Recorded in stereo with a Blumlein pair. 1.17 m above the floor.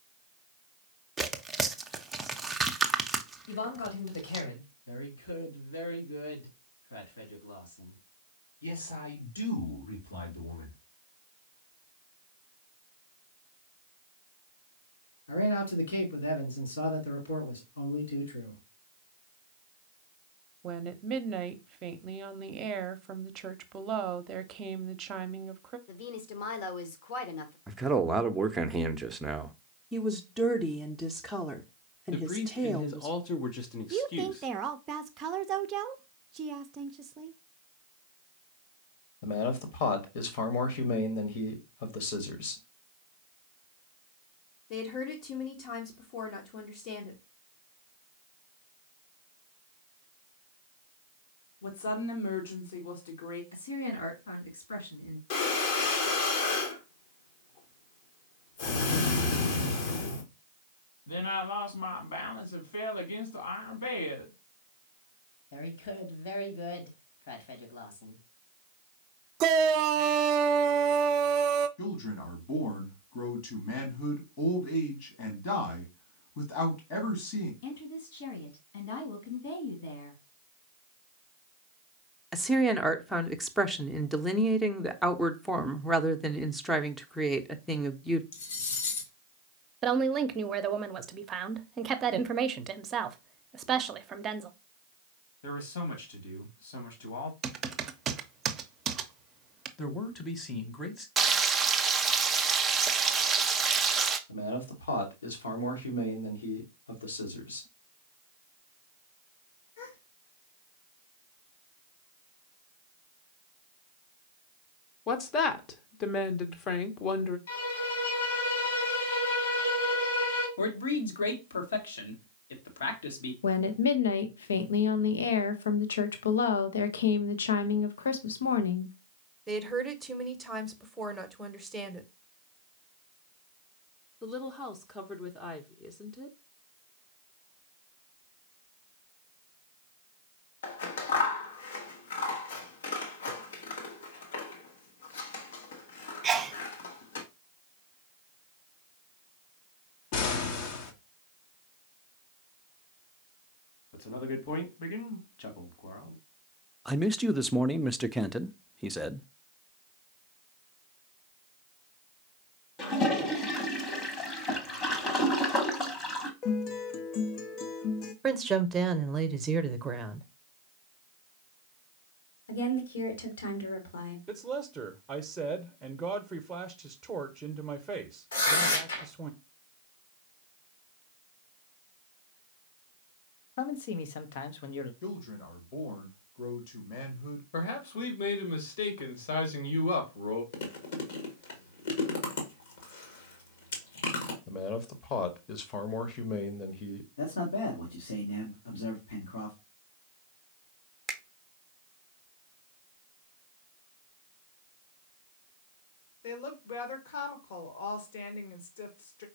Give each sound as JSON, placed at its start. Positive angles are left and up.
{"t": 1.2, "sound": "tearing paper", "azimuth_deg": -5, "distance_m": 0.7}
{"t": 3.5, "sound": "a man speaking", "azimuth_deg": 65, "distance_m": 1.8}
{"t": 4.9, "sound": "a woman speaking", "azimuth_deg": 65, "distance_m": 2.5}
{"t": 8.6, "sound": "a man speaking", "azimuth_deg": 70, "distance_m": 3.0}
{"t": 15.3, "sound": "a man speaking", "azimuth_deg": 65, "distance_m": 2.5}
{"t": 20.6, "sound": "a woman speaking", "azimuth_deg": -30, "distance_m": 0.8}
{"t": 25.9, "sound": "a woman speaking", "azimuth_deg": 50, "distance_m": 1.2}
{"t": 27.7, "sound": "a man speaking", "azimuth_deg": -10, "distance_m": 0.8}
{"t": 29.9, "sound": "a woman speaking", "azimuth_deg": 5, "distance_m": 0.8}
{"t": 32.1, "sound": "a man speaking", "azimuth_deg": 35, "distance_m": 0.7}
{"t": 33.9, "sound": "a woman speaking", "azimuth_deg": -25, "distance_m": 0.6}
{"t": 39.2, "sound": "a man speaking", "azimuth_deg": 50, "distance_m": 1.3}
{"t": 44.7, "sound": "a woman speaking", "azimuth_deg": 45, "distance_m": 1.0}
{"t": 51.6, "sound": "a woman speaking", "azimuth_deg": 60, "distance_m": 1.2}
{"t": 53.5, "sound": "a woman speaking", "azimuth_deg": 70, "distance_m": 2.5}
{"t": 55.3, "sound": "breathing", "azimuth_deg": 50, "distance_m": 1.1}
{"t": 61.1, "sound": "a woman speaking", "azimuth_deg": 65, "distance_m": 2.5}
{"t": 65.5, "sound": "a woman speaking", "azimuth_deg": 55, "distance_m": 1.7}
{"t": 69.4, "sound": "a shout", "azimuth_deg": -35, "distance_m": 0.9}
{"t": 71.8, "sound": "a man speaking", "azimuth_deg": 50, "distance_m": 1.5}
{"t": 77.6, "sound": "a woman speaking", "azimuth_deg": 60, "distance_m": 2.0}
{"t": 82.3, "sound": "a woman speaking", "azimuth_deg": 0, "distance_m": 0.8}
{"t": 88.3, "sound": "cutlery clinking", "azimuth_deg": 60, "distance_m": 0.9}
{"t": 89.8, "sound": "a woman speaking", "azimuth_deg": -25, "distance_m": 0.8}
{"t": 95.4, "sound": "a man speaking", "azimuth_deg": 60, "distance_m": 1.8}
{"t": 97.4, "sound": "typing on a keyboard", "azimuth_deg": -25, "distance_m": 0.7}
{"t": 99.8, "sound": "a man speaking", "azimuth_deg": 20, "distance_m": 1.2}
{"t": 101.2, "sound": "frying", "azimuth_deg": -15, "distance_m": 0.7}
{"t": 104.3, "sound": "a man speaking", "azimuth_deg": 70, "distance_m": 1.4}
{"t": 109.8, "sound": "a gasp", "azimuth_deg": 65, "distance_m": 1.5}
{"t": 115.1, "sound": "a woman speaking", "azimuth_deg": 35, "distance_m": 1.0}
{"t": 117.5, "sound": "a violin", "azimuth_deg": 60, "distance_m": 2.0}
{"t": 120.6, "sound": "a man speaking", "azimuth_deg": 65, "distance_m": 1.2}
{"t": 123.4, "sound": "a woman speaking", "azimuth_deg": 65, "distance_m": 0.7}
{"t": 129.5, "sound": "a woman speaking", "azimuth_deg": -5, "distance_m": 1.0}
{"t": 134.2, "sound": "a woman speaking", "azimuth_deg": 20, "distance_m": 0.8}
{"t": 140.6, "sound": "scissors", "azimuth_deg": 60, "distance_m": 0.9}
{"t": 146.2, "sound": "a sneeze", "azimuth_deg": -20, "distance_m": 0.5}
{"t": 150.1, "sound": "an explosion", "azimuth_deg": 45, "distance_m": 0.9}
{"t": 153.9, "sound": "a man speaking", "azimuth_deg": 50, "distance_m": 1.5}
{"t": 156.8, "sound": "a man speaking", "azimuth_deg": 0, "distance_m": 0.5}
{"t": 162.8, "sound": "a toilet flushing", "azimuth_deg": 25, "distance_m": 1.1}
{"t": 166.4, "sound": "a guitar", "azimuth_deg": 40, "distance_m": 0.7}
{"t": 168.2, "sound": "a woman speaking", "azimuth_deg": -15, "distance_m": 0.9}
{"t": 172.5, "sound": "a woman speaking", "azimuth_deg": 65, "distance_m": 1.5}
{"t": 174.3, "sound": "a man speaking", "azimuth_deg": -10, "distance_m": 0.9}
{"t": 178.3, "sound": "tearing paper", "azimuth_deg": 65, "distance_m": 1.6}
{"t": 183.6, "sound": "a man speaking", "azimuth_deg": 55, "distance_m": 0.8}
{"t": 185.0, "sound": "a man speaking", "azimuth_deg": 45, "distance_m": 1.3}
{"t": 187.5, "sound": "a man speaking", "azimuth_deg": 60, "distance_m": 1.5}
{"t": 190.5, "sound": "chewing", "azimuth_deg": 55, "distance_m": 1.4}
{"t": 194.5, "sound": "a man speaking", "azimuth_deg": 35, "distance_m": 1.1}
{"t": 197.2, "sound": "a man speaking", "azimuth_deg": 65, "distance_m": 1.2}
{"t": 201.1, "sound": "a finger snap", "azimuth_deg": -10, "distance_m": 0.9}
{"t": 206.2, "sound": "a woman speaking", "azimuth_deg": 55, "distance_m": 1.3}